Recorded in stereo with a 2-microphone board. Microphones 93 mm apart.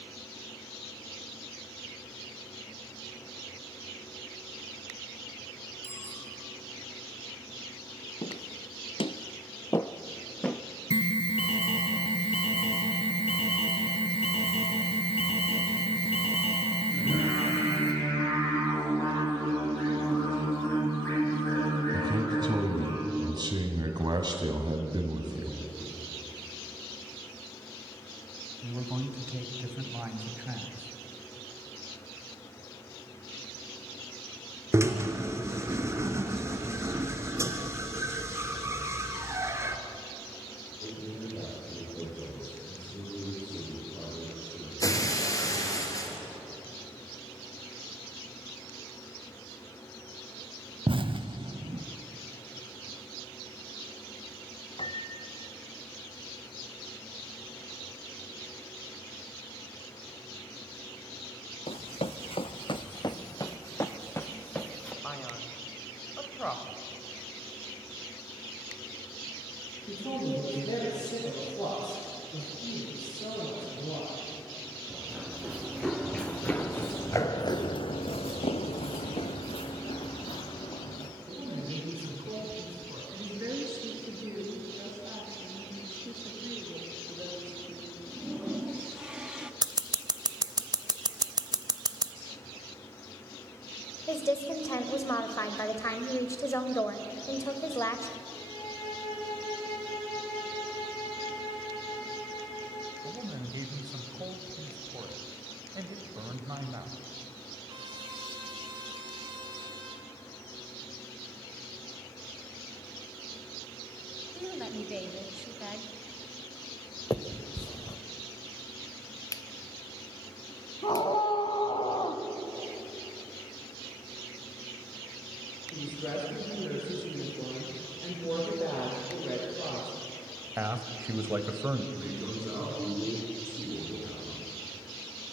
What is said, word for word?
Glassdale hadn't been with you. We were going to take different lines of tracks. He told me he was very sick of the flux, but he was so much blood. It's very sweet to do just that, and it's disagreeable to those who His discontent was modified by the time he reached his own door and took his last gave me some cold cheese porridge, and it burned my mouth. Do let me bathe it, she begged. He dressed in the nurse's uniform and wore the badge of the Red Cross. Asked, she was like a furnace.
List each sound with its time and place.
5.8 s a bicycle bell: 75° left (ahead or behind), 9.5 m
8.2 s footsteps: 70° left (ahead or behind), 0.8 m; by 10.6 s 5° left (ahead or behind), 1.2 m
10.9 s an alarm: 75° left (ahead or behind), 2.5 m
16.9 s singing: 25° left (ahead or behind), 7 m
21.9 s a man speaking: 45° right (ahead or behind), 2 m
28.6 s a man speaking: 20° right (ahead or behind), 2.5 m
34.7 s a drill: 30° right (ahead or behind), 1.8 m
40.8 s a man speaking: 20° left (ahead or behind), 10 m
44.8 s breaking glass: 35° left (ahead or behind), 2.5 m
50.9 s an explosion: 60° right (ahead or behind), 0.8 m
54.8 s a piano: 60° left (ahead or behind), 1.1 m
61.7 s running footsteps: 75° left (ahead or behind), 1.0 m; by 64.9 s 15° left (ahead or behind), 1.9 m
65.0 s a man speaking: 10° left (ahead or behind), 1.8 m
69.9 s a man speaking: 40° left (ahead or behind), 7.5 m
74.9 s running footsteps: 5° right (ahead or behind), 2.5 m; by 81.1 s 50° left (ahead or behind), 3 m
81.3 s a man speaking: 70° right (ahead or behind), 4 m
83.1 s a woman speaking: 30° right (ahead or behind), 5 m
88.1 s a toilet flushing: 10° right (ahead or behind), 1.0 m
89.6 s scissors: 40° right (ahead or behind), 0.7 m
94.1 s a woman speaking: 30° left (ahead or behind), 1.6 m
98.3 s a violin: 65° left (ahead or behind), 9.5 m
103.0 s a man speaking: 40° right (ahead or behind), 1.8 m
107.7 s a trumpet: 50° right (ahead or behind), 4 m
114.3 s a woman speaking: 5° right (ahead or behind), 1.6 m
117.1 s a finger snap: 35° left (ahead or behind), 0.7 m
120.8 s a scream: 55° left (ahead or behind), 2 m
125.7 s a woman speaking: 20° left (ahead or behind), 7 m
130.6 s a man speaking: 25° right (ahead or behind), 1.8 m
131.9 s a man speaking: 25° right (ahead or behind), 6.5 m